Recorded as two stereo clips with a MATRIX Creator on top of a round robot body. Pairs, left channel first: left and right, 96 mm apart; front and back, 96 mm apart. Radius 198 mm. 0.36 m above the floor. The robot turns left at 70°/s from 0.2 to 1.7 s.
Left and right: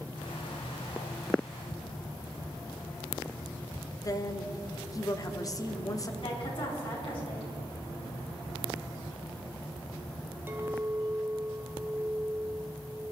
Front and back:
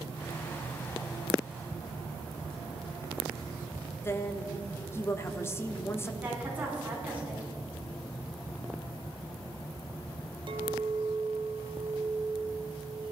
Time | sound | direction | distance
4.0 | a woman speaking | 55° left | 1.5 m
6.2 | a woman speaking | 105° left | 6 m
10.5 | a clink | 155° right | 1.4 m